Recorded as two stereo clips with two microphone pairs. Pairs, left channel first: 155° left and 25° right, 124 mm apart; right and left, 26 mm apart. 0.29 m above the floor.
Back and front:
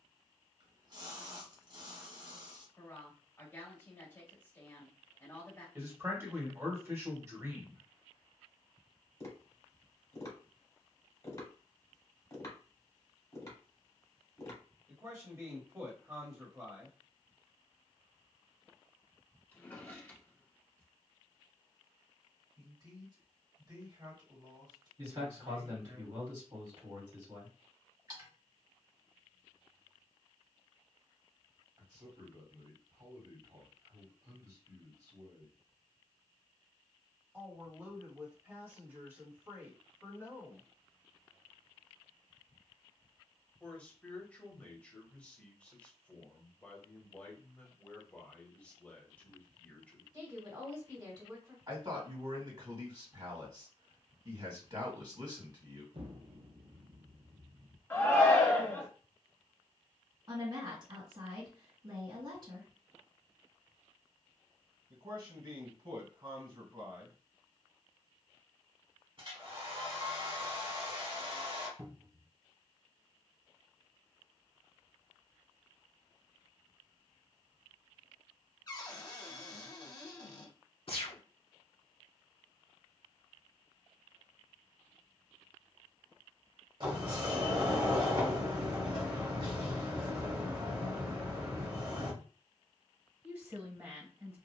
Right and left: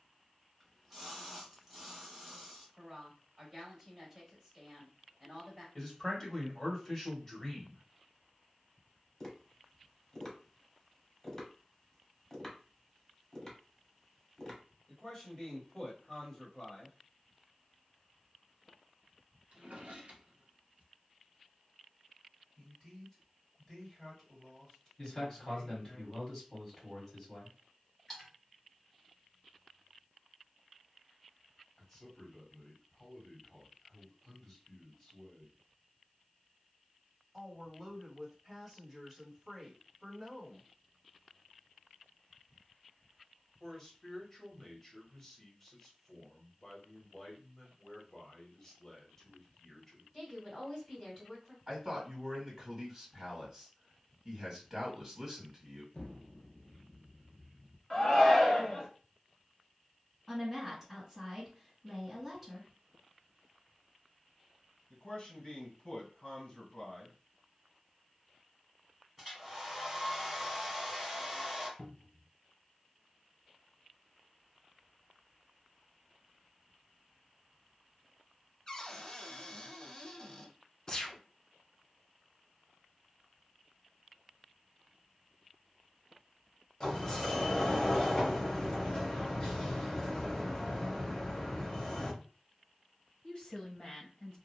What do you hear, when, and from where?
0.6 s a splash: 10° left, 0.9 m
2.8 s a woman speaking: 140° left, 1.6 m
5.8 s a man speaking: 40° right, 1.0 m
9.2 s tapping: 155° right, 1.1 m
14.9 s a man speaking: 10° right, 1.0 m
19.5 s a drawer: 85° left, 0.8 m
22.6 s a man speaking: 30° right, 1.8 m
25.0 s a man speaking: 5° right, 1.8 m
28.1 s a splash: 30° right, 1.6 m
31.8 s a man speaking: 40° right, 1.9 m
37.3 s a woman speaking: 20° right, 1.2 m
43.6 s a man speaking: 140° right, 1.0 m
50.1 s a woman speaking: 5° left, 1.9 m
51.7 s a man speaking: 5° left, 2.0 m
55.9 s an explosion: 45° right, 0.6 m
57.9 s a shout: 145° right, 1.2 m
60.3 s a woman speaking: 10° left, 2.0 m
64.9 s a man speaking: 50° right, 1.7 m
69.2 s a hair dryer: 5° left, 1.4 m
71.8 s a cupboard door: 85° right, 0.5 m
78.7 s a cupboard door: 155° right, 0.6 m
80.9 s a gunshot: 165° right, 0.5 m
86.8 s a sliding door: 45° right, 1.1 m
93.2 s a woman speaking: 80° right, 1.1 m